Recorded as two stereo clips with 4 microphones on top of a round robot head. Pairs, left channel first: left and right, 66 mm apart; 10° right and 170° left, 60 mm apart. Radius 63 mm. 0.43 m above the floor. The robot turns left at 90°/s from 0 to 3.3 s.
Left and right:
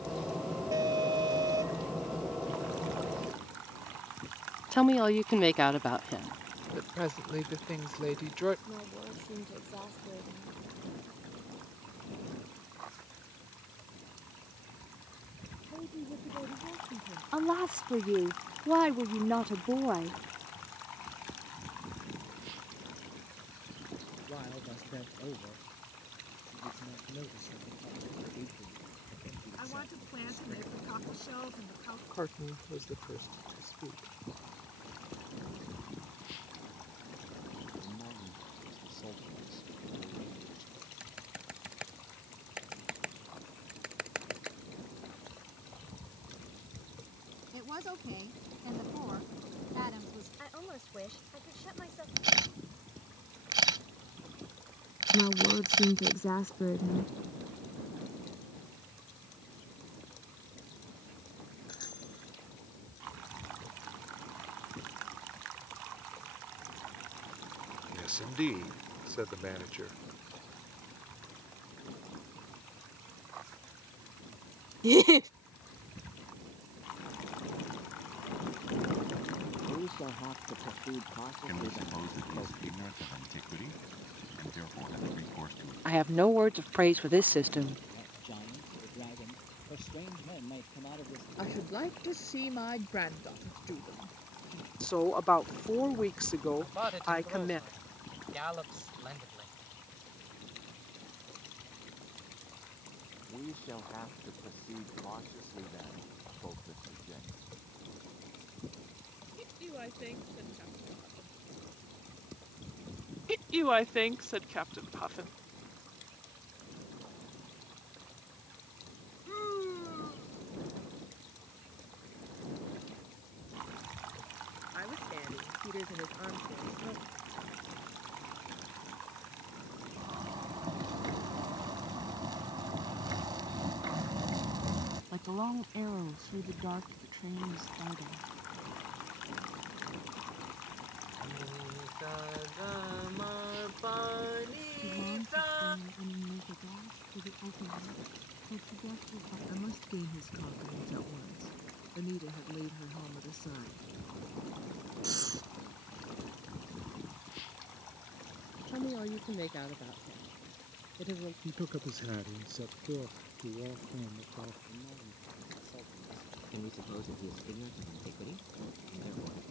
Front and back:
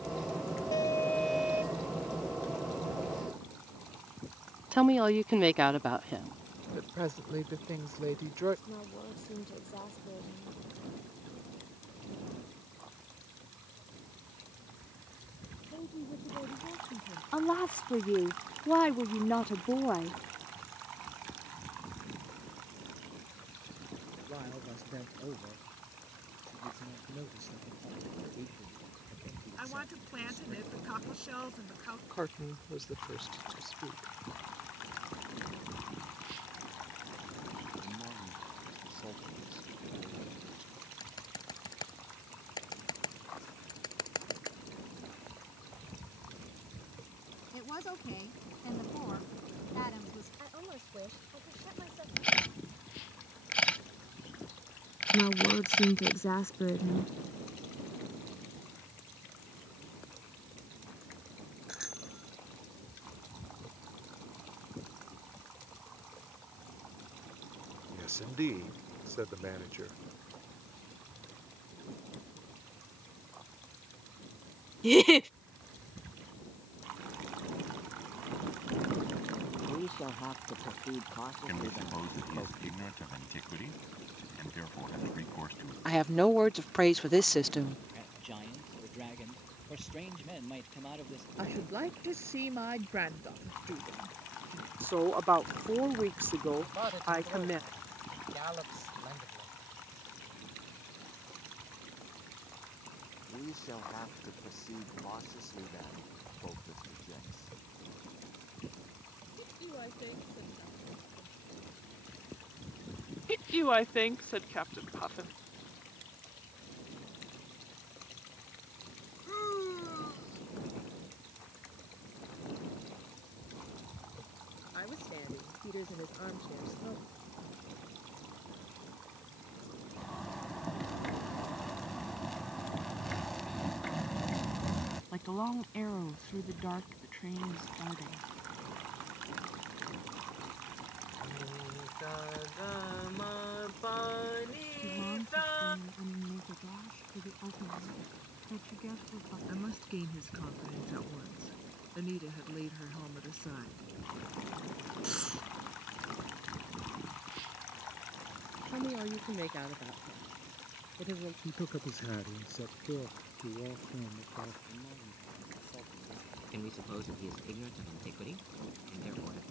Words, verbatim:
Tell me all you can make out about him. That presently bethings Lady Droy... My words seem to exasperate him. Alas for you! Why were you not a boy? While thus bent over, she did not notice that the pot of her apron had emptied itself. I want to plant in it the cockle shells and the cow... Carton was the first to speak. Among the sultans of Arabia. It was okay, and the poor, Adams was... I almost wish I could shut myself... My words seemed to exasperate him. Yes, indeed, said the manager. We shall have to proceed cautiously. Can we suppose that he is ignorant of antiquity, and therefore has recourse to it? I have no words of praise for this system. Perhaps giants or dragons or strange men might come out of this. I should like to see my granddaughter do them. So about four weeks ago, I commenced. He gallops splendidly. We shall have to proceed cautiously then, spoke Mister Jinks. Hit you, I think, said Captain Puffin. Hit you, I think, said Captain Puffin. I was standing, Peters in his armchair, smoking. Like a long arrow through the dark, the train was starting. She longed to stand and make a dash for the opening, but her guest was up. I must gain his confidence at once. Anita had laid her helmet aside. Tell me all you can make out about him. It is a... He took up his hat and set forth to walk home across the mountain. Can we suppose that he is ignorant of antiquity, and therefore...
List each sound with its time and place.
0.7 s an alarm: 45° right; by 1.9 s 150° right
4.7 s a woman speaking: 140° left
6.7 s a woman speaking: 175° right
8.7 s a woman speaking: 5° left
15.7 s a woman speaking: 15° left
17.3 s a woman speaking: 40° right
24.3 s a man speaking: 135° left
29.6 s a woman speaking: 95° left
32.1 s a woman speaking: 75° left
37.8 s a man speaking: 100° left
41.0 s typing on a keyboard: 15° right
47.5 s a woman speaking: 50° right
50.4 s a woman speaking: 175° left
52.2 s a camera shutter: 80° right
55.1 s a woman speaking: 35° left
61.7 s a bicycle bell: 90° left
67.9 s a man speaking: 155° right
74.8 s a giggle: 100° right
79.7 s a man speaking: 55° left
81.5 s a man speaking: 40° left
85.8 s a woman speaking: 95° right
87.9 s a man speaking: 85° left
91.4 s a woman speaking: 125° left
94.8 s a woman speaking: 155° left
96.6 s a man speaking: 165° right
103.3 s a man speaking: 20° left
109.4 s a woman speaking: 5° right
113.3 s a woman speaking: 30° right
119.3 s a scream: 30° left
124.7 s a woman speaking: 30° right
130.0 s a zipper: 100° right
135.1 s a woman speaking: 85° right
141.2 s singing: 60° right
144.8 s a woman speaking: 60° left
149.5 s a woman speaking: 95° left
155.0 s breathing: 110° right
158.7 s a woman speaking: 120° left
161.4 s a man speaking: 60° right
164.7 s a man speaking: 40° left
166.5 s a man speaking: 75° left